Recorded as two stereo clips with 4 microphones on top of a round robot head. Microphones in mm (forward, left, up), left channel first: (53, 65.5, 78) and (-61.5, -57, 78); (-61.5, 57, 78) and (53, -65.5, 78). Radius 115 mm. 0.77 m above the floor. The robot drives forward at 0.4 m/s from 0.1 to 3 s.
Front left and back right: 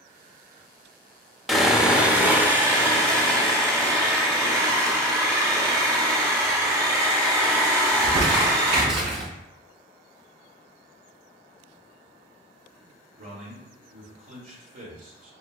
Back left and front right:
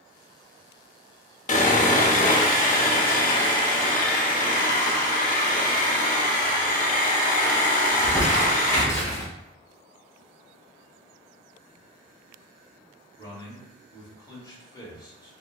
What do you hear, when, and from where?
1.5 s sawing: 135° left, 1.0 m; by 8.8 s 155° left, 1.4 m
7.8 s crumpling: 155° right, 2 m
13.2 s a man speaking: 165° right, 2 m